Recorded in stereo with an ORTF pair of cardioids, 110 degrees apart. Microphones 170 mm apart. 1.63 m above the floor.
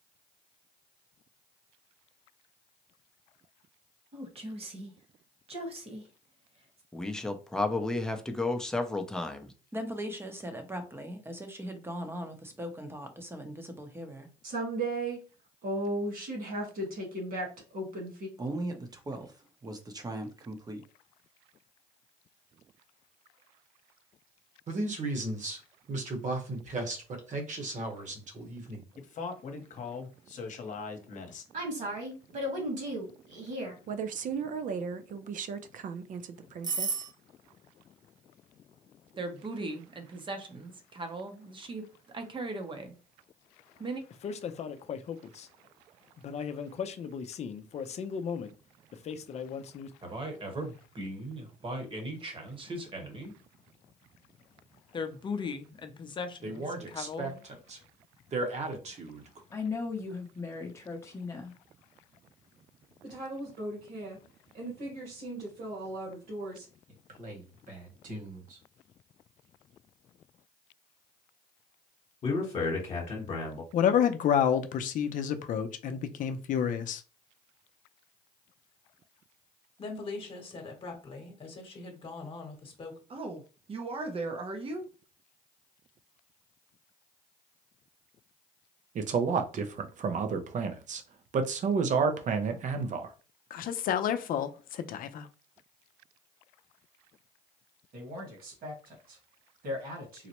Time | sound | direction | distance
4.1 | a woman speaking | 35° right | 1.3 m
6.9 | a man speaking | 5° left | 0.6 m
9.7 | a woman speaking | 15° right | 0.8 m
14.4 | a woman speaking | 60° right | 2 m
18.4 | a man speaking | 20° right | 0.8 m
24.7 | a man speaking | 45° right | 1.2 m
29.0 | a man speaking | 50° left | 1.0 m
31.5 | a woman speaking | 55° right | 1.6 m
33.9 | a woman speaking | 50° right | 0.5 m
36.6 | a doorbell | 25° right | 0.7 m
39.2 | a woman speaking | 30° right | 0.8 m
44.1 | a man speaking | 40° left | 0.5 m
50.0 | a man speaking | 30° right | 1.2 m
54.9 | a woman speaking | 30° left | 0.6 m
56.4 | a man speaking | 40° right | 1.0 m
59.5 | a woman speaking | 15° left | 0.8 m
63.0 | a woman speaking | 70° right | 2.0 m
66.9 | a man speaking | 50° right | 1.6 m
72.2 | a man speaking | 40° left | 1.2 m
73.7 | a man speaking | 50° left | 0.5 m
79.8 | a woman speaking | 30° left | 1.1 m
83.1 | a woman speaking | 35° right | 0.7 m
89.0 | a man speaking | 45° right | 0.6 m
93.5 | a woman speaking | 55° left | 0.5 m
97.9 | a man speaking | 60° right | 1.8 m